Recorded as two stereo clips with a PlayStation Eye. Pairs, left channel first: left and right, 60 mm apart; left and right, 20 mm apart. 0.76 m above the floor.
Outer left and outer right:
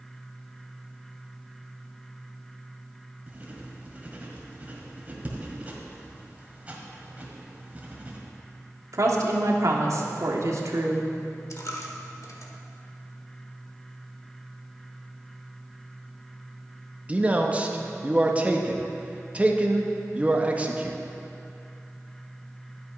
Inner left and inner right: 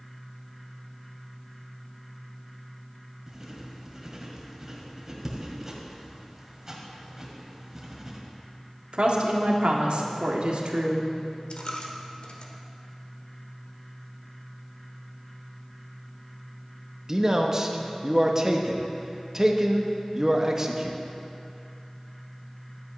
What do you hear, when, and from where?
3.3 s writing: 25° right (ahead or behind), 1.9 m
8.9 s a woman speaking: 60° right (ahead or behind), 1.4 m
11.5 s a dropped coin: 65° left (ahead or behind), 1.2 m
17.1 s a man speaking: 25° right (ahead or behind), 0.9 m